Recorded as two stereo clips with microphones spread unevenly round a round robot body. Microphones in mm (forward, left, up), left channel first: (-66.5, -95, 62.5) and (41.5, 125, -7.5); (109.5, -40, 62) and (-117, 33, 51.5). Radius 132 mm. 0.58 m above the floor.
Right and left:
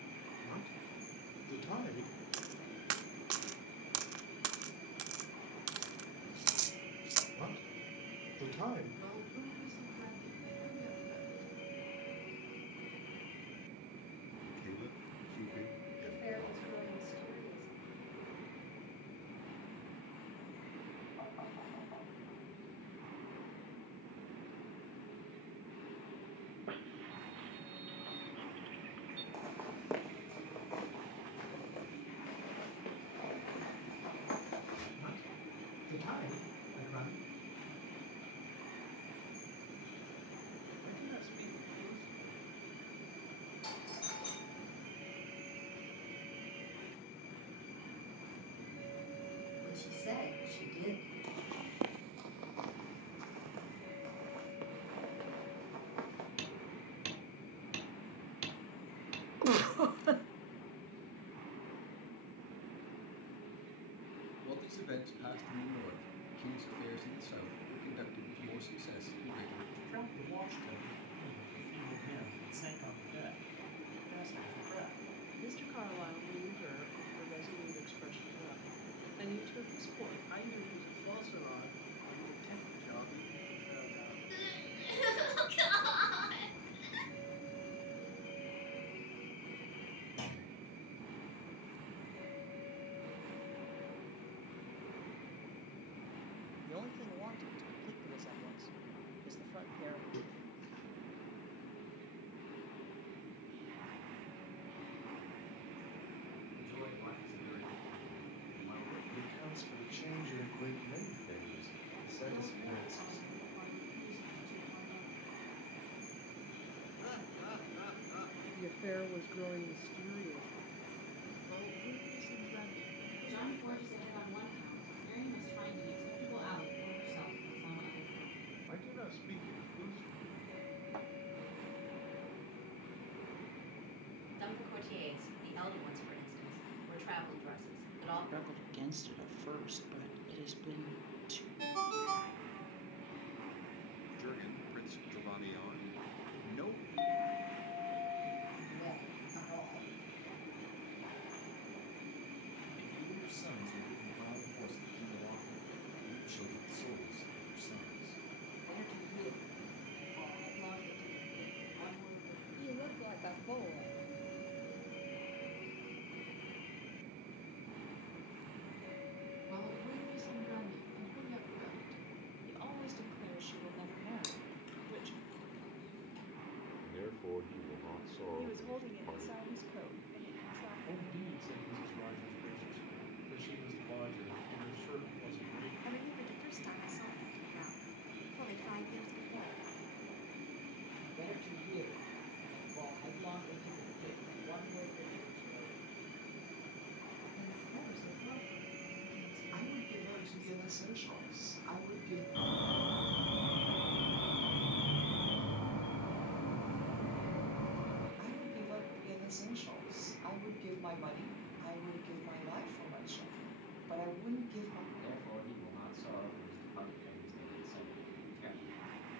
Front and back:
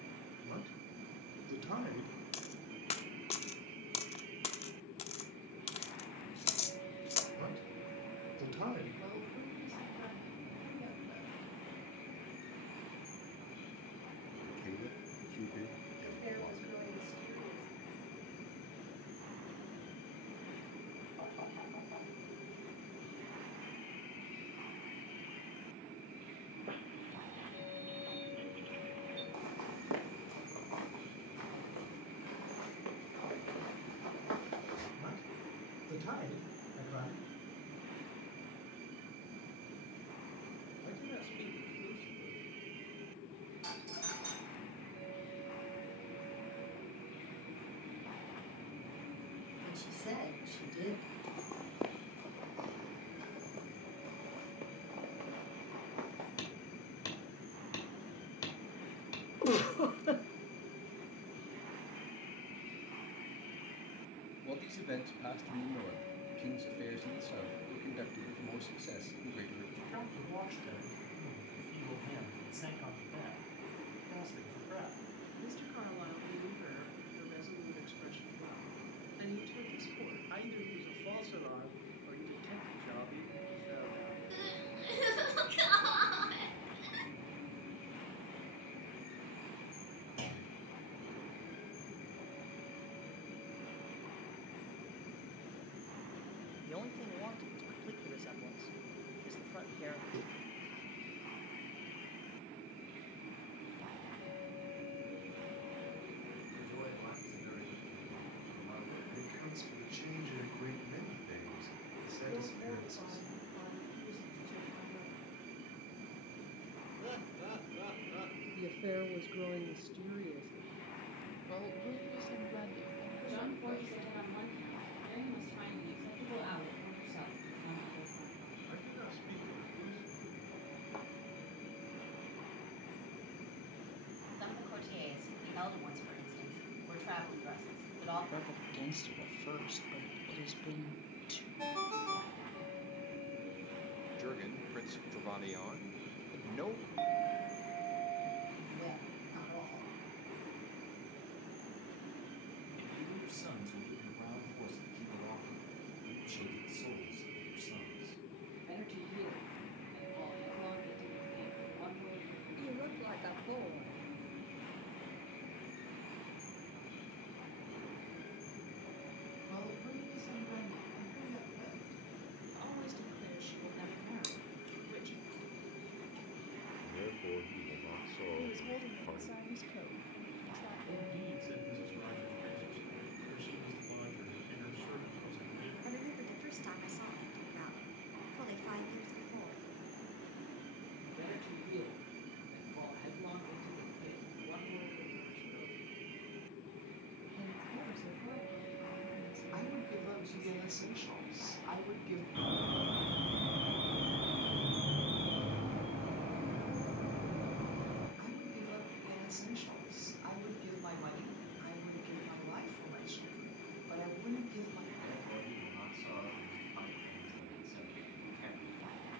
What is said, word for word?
What? The time? What? The time? Welcome to Caleb, Cupid, the affair was growing mysterious. What? The tide? I cried. I cannot speak exclusively. What'd she say? She did. While these events passed in the north, the king's affairs in the south were conducted with more success and greater. She dropped the watchstone into the gloom with a feeble hand and sank on the bed, gasping for breath. Mister Carlyle knew her in her resolute expression of love, and he took his course. Either he was a false alarm, or he detected the job even if he fell down. The only thing wanting to complete the resemblance is the front pair of teeth. I enjoy my consideration for my work. It accounts for the change in a great many things. The saddest Don't work on me by refusing to take my letter. The affair was growing mysterious. Well, room isn't ready, but has John Porteous ahead on one count. Miriam must find an acceptable outlet for herself on some other front. I cannot speak exclusively. Some of the courtiers, the elder ones for instance, were traveling dresses, but all struggled against it at first, but it has been too... Jurgen, Prince Giovanni no... Well, not all. If you and your sons will give the brown horse to King Alapna, you shall get the souls of your sons. Better to yield and fall headlong into the pit. One word or curse. You look like a boy. Well, room isn't ready, but hurry up about it. He always declares she will never marry, which... And therefore he will not sorrow. He was holding it inside his coat, and it contracted. Oh, indeed, said Missus Rogers graciously, for she was the lodger, and her servant was in waiting. I remember the first time I saw Auntie Ralph, fully five years before. Better to yield than fall headlong into the pit. One word recurs early. And it's ever so far apart from Miss I would give up G L Essentials. I would give... I would give up G L Essentials. I would give my money. I would give my life for my children. But I wouldn't give my... And therefore he will not sorrow for his departed friends though they sever their immortality.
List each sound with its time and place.
0.4 s a man speaking: 160° right, 2 m; by 2.2 s 175° left, 1.6 m
2.3 s a dropped coin: 50° left, 0.6 m
7.3 s a man speaking: 115° left, 2.5 m
9.0 s a woman speaking: 85° left, 3.5 m
14.5 s a man speaking: 65° right, 0.8 m
16.0 s a woman speaking: 165° right, 3.5 m
21.2 s knocking: 140° right, 4.5 m
26.7 s a squeak: 100° left, 1.2 m
29.3 s footsteps: 145° left, 2.5 m; by 34.9 s 160° right, 5.5 m
35.0 s a man speaking: 150° right, 4 m
40.8 s a man speaking: 35° left, 3 m
43.6 s a doorbell: 170° left, 4 m
49.6 s a woman speaking: 140° right, 6.5 m
51.2 s footsteps: 20° left, 0.6 m; by 56.3 s 100° left, 3 m
56.4 s hammering: 60° left, 2.0 m
59.4 s a giggle: 45° left, 0.8 m
64.5 s a man speaking: 105° right, 1.3 m
69.8 s a man speaking: 75° left, 4.5 m
75.4 s a woman speaking: 140° left, 2.5 m
80.3 s a man speaking: 165° right, 1.4 m
84.3 s crying: 155° right, 7 m
90.2 s a clunk: 165° right, 3 m
96.7 s a man speaking: 70° left, 0.6 m
100.1 s a splash: 145° right, 4 m
106.5 s a man speaking: 160° right, 3 m
109.1 s a man speaking: 175° left, 3.5 m
112.3 s a woman speaking: 65° left, 2.5 m
117.0 s laughter: 140° right, 2.0 m
118.5 s a woman speaking: 130° left, 0.6 m
121.5 s a woman speaking: 75° right, 0.8 m
123.2 s a woman speaking: 155° right, 3.5 m
128.7 s a man speaking: 150° left, 3 m
130.9 s a thud: 70° left, 3.5 m
134.4 s a woman speaking: 90° left, 5 m
138.3 s a woman speaking: 45° left, 1.0 m
141.6 s a ringtone: 80° left, 1.2 m
144.2 s a man speaking: 110° right, 0.8 m
147.0 s a clink: 120° right, 0.9 m
148.6 s a woman speaking: straight behind, 4.5 m
152.8 s a man speaking: 165° right, 3 m
158.7 s a man speaking: 135° right, 5 m
162.6 s a woman speaking: 175° left, 1.2 m
169.5 s a woman speaking: 65° left, 4 m
172.5 s a woman speaking: 120° left, 2.5 m
174.2 s chewing: 140° right, 2.0 m
176.8 s a man speaking: straight ahead, 0.7 m
178.4 s a woman speaking: 15° left, 1.0 m
180.9 s a man speaking: 130° left, 3 m
185.8 s a woman speaking: 175° right, 1.3 m
191.2 s a man speaking: 125° left, 2.5 m
197.4 s a woman speaking: 130° right, 6 m
199.5 s a woman speaking: 75° left, 5 m
202.3 s an alarm: 130° right, 5.5 m
208.2 s a woman speaking: 125° left, 3 m
214.9 s a man speaking: 175° left, 3.5 m